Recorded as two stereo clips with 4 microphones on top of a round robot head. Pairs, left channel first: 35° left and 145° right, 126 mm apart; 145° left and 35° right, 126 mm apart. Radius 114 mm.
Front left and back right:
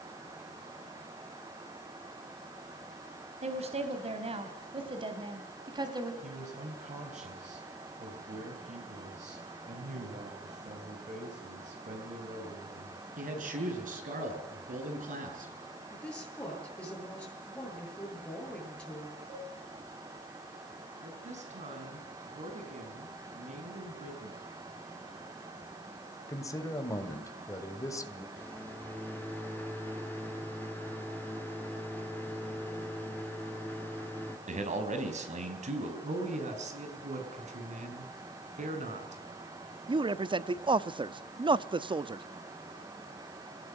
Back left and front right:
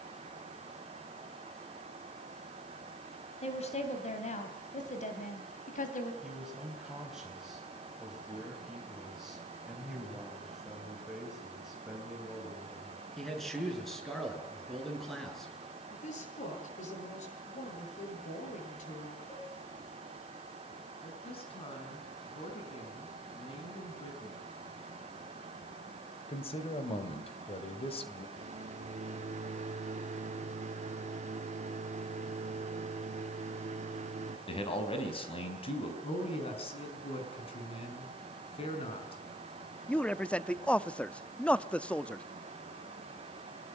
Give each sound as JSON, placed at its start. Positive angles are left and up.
{"t": 3.4, "sound": "a woman speaking", "azimuth_deg": 180, "distance_m": 3.5}
{"t": 6.2, "sound": "a man speaking", "azimuth_deg": -125, "distance_m": 4.5}
{"t": 13.2, "sound": "a man speaking", "azimuth_deg": -130, "distance_m": 6.5}
{"t": 15.9, "sound": "a woman speaking", "azimuth_deg": 115, "distance_m": 9.5}
{"t": 19.3, "sound": "a cowbell", "azimuth_deg": -155, "distance_m": 5.5}
{"t": 21.0, "sound": "a woman speaking", "azimuth_deg": -170, "distance_m": 5.5}
{"t": 26.3, "sound": "a man speaking", "azimuth_deg": 100, "distance_m": 2.5}
{"t": 28.4, "sound": "a microwave", "azimuth_deg": -40, "distance_m": 1.5}
{"t": 34.5, "sound": "a man speaking", "azimuth_deg": -170, "distance_m": 4.5}
{"t": 36.0, "sound": "a man speaking", "azimuth_deg": -175, "distance_m": 5.5}
{"t": 39.9, "sound": "a man speaking", "azimuth_deg": -140, "distance_m": 0.9}